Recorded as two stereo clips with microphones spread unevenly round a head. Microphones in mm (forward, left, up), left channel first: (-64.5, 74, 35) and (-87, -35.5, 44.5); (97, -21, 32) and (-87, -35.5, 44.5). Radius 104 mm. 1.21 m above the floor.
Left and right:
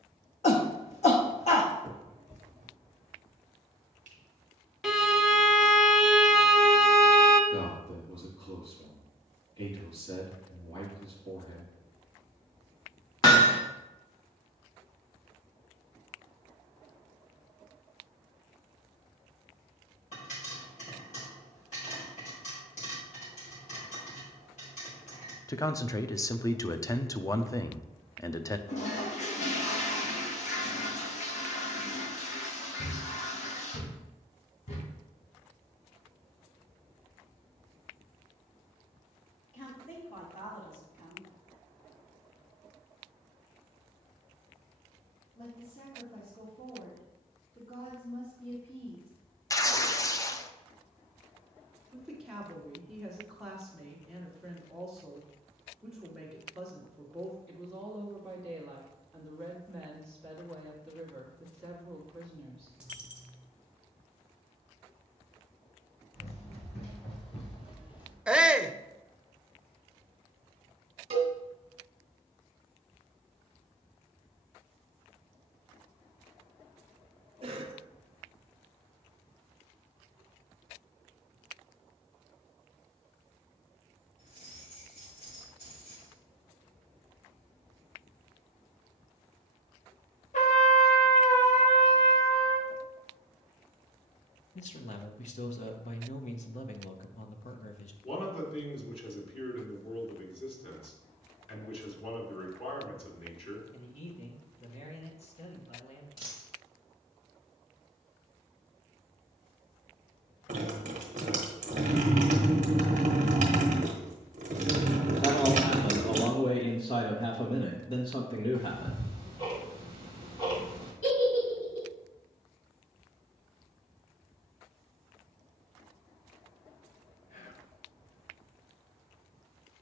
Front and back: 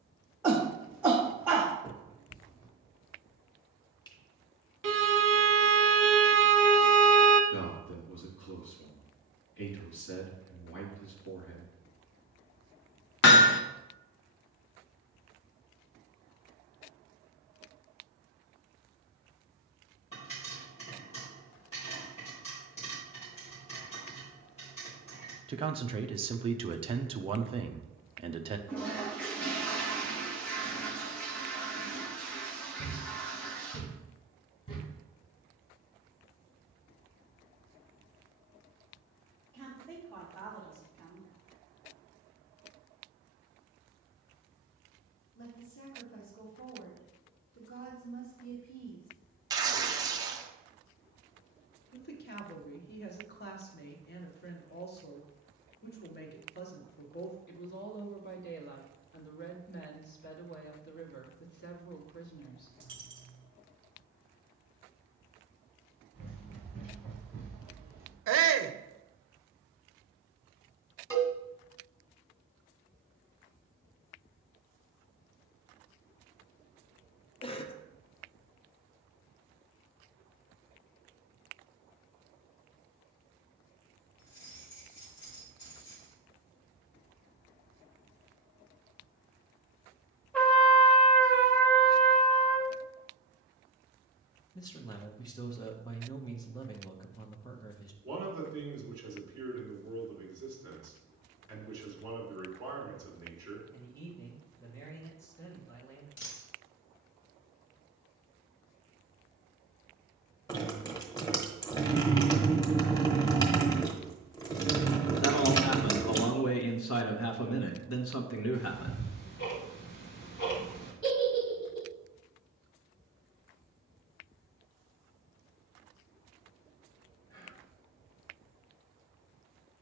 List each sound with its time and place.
0.4 s a shout: 100° left, 0.8 m
1.8 s a finger snap: 65° right, 1.2 m
4.8 s a violin: 170° left, 0.9 m
7.5 s a man speaking: 10° left, 3 m
13.2 s hammering: 20° left, 0.6 m
20.1 s a pop: 65° left, 3.5 m
25.5 s a man speaking: 125° left, 0.7 m
28.7 s a toilet flushing: 90° left, 1.1 m
32.8 s a thud: 70° left, 1.5 m
39.5 s a woman speaking: 85° left, 2.5 m
45.4 s a woman speaking: 15° left, 1.9 m
49.5 s tearing paper: 120° left, 0.7 m
51.9 s a woman speaking: 15° right, 1.3 m
57.5 s a woman speaking: 5° right, 1.2 m
62.8 s a dropped coin: 160° right, 0.9 m
66.1 s running footsteps: 105° left, 4 m; by 68.2 s 115° left, 1.6 m
68.3 s a shout: 175° left, 0.7 m
71.1 s a cowbell: 70° right, 1.6 m
77.4 s a cough: 55° right, 0.8 m
84.2 s keys jangling: 35° left, 2.5 m
90.3 s a trumpet: 90° left, 1.0 m
94.5 s a man speaking: 75° left, 0.9 m
98.0 s a man speaking: 110° left, 2.5 m
103.7 s a man speaking: 80° left, 1.6 m
106.2 s a dropped coin: 5° left, 1.3 m
110.5 s dripping: 70° right, 1.2 m
115.2 s a man speaking: 15° left, 0.9 m
118.5 s ticking: 20° left, 1.4 m
121.0 s a giggle: 70° left, 3 m
127.3 s whispering: 75° left, 1.0 m